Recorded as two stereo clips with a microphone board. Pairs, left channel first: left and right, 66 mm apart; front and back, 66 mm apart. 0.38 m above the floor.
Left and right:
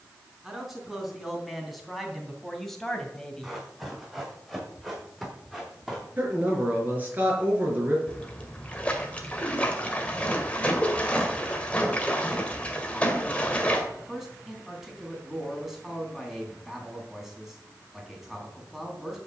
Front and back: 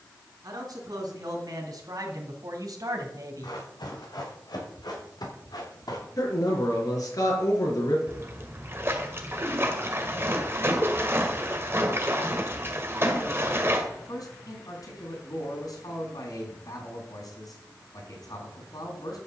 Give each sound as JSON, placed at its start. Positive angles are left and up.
{"t": 0.4, "sound": "a man speaking", "azimuth_deg": -175, "distance_m": 3.5}
{"t": 3.4, "sound": "running footsteps", "azimuth_deg": -5, "distance_m": 5.5}
{"t": 6.2, "sound": "a man speaking", "azimuth_deg": -25, "distance_m": 5.0}
{"t": 8.1, "sound": "a splash", "azimuth_deg": 150, "distance_m": 1.7}
{"t": 13.9, "sound": "a man speaking", "azimuth_deg": -5, "distance_m": 4.0}